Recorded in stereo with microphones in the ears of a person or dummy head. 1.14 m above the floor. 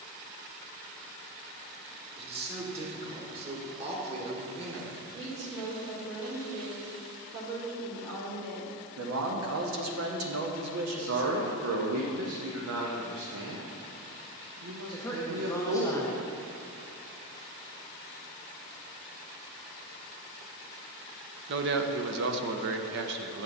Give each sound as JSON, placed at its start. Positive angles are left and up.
{"t": 2.2, "sound": "a man speaking", "side_deg": -30, "distance_m": 1.7}
{"t": 5.1, "sound": "a woman speaking", "side_deg": -60, "distance_m": 2.5}
{"t": 9.0, "sound": "a man speaking", "side_deg": -80, "distance_m": 1.8}
{"t": 11.0, "sound": "a man speaking", "side_deg": -70, "distance_m": 1.2}
{"t": 14.9, "sound": "a man speaking", "side_deg": 15, "distance_m": 0.9}
{"t": 21.5, "sound": "a man speaking", "side_deg": -50, "distance_m": 0.8}